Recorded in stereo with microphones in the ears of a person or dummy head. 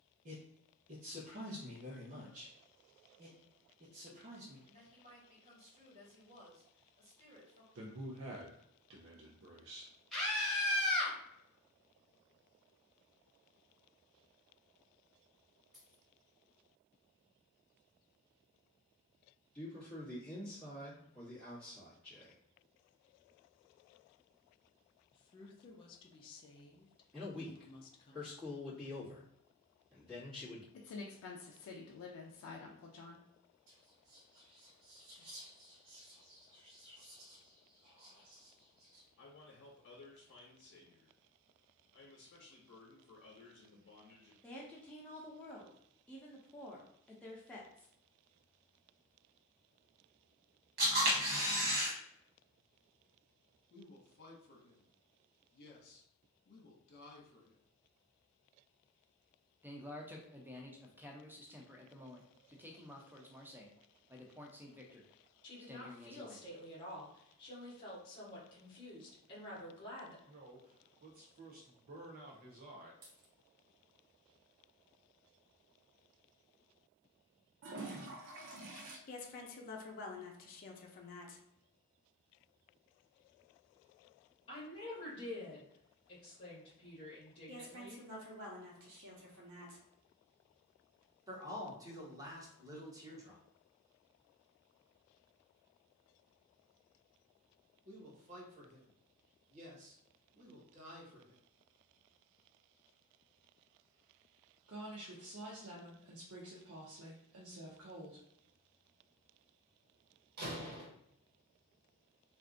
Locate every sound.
0.2 s a man speaking: 40° right (ahead or behind), 0.9 m
3.2 s a man speaking: 35° right (ahead or behind), 0.9 m
4.7 s a woman speaking: 35° right (ahead or behind), 1.5 m
7.8 s a man speaking: 70° right (ahead or behind), 0.5 m
10.1 s a scream: 5° left (ahead or behind), 1.7 m
15.7 s a dropped coin: 10° right (ahead or behind), 0.6 m
19.6 s a man speaking: 5° left (ahead or behind), 1.7 m
25.1 s a woman speaking: 30° left (ahead or behind), 0.6 m
27.1 s a man speaking: centre (ahead or behind), 1.8 m
30.7 s a woman speaking: 70° left (ahead or behind), 0.5 m
33.7 s whispering: 85° right, 1.4 m
39.2 s a man speaking: 55° left (ahead or behind), 0.7 m
44.4 s a woman speaking: 10° left (ahead or behind), 0.7 m
50.8 s a camera shutter: 50° right (ahead or behind), 1.0 m
53.7 s a man speaking: 60° left (ahead or behind), 1.3 m
59.6 s a man speaking: 5° right (ahead or behind), 0.5 m
65.4 s a woman speaking: 30° left (ahead or behind), 1.4 m
70.3 s a man speaking: 45° right (ahead or behind), 0.7 m
73.0 s a dropped coin: 25° right (ahead or behind), 0.7 m
77.6 s a toilet flushing: 55° right (ahead or behind), 0.6 m
79.1 s a woman speaking: 50° left (ahead or behind), 0.7 m
84.5 s a woman speaking: 35° left (ahead or behind), 1.6 m
87.5 s a woman speaking: 65° right (ahead or behind), 1.1 m
91.3 s a man speaking: 15° right (ahead or behind), 1.5 m
97.8 s a man speaking: 40° right (ahead or behind), 1.3 m
104.7 s a woman speaking: 65° right (ahead or behind), 0.7 m
110.4 s a door slam: 55° right (ahead or behind), 1.3 m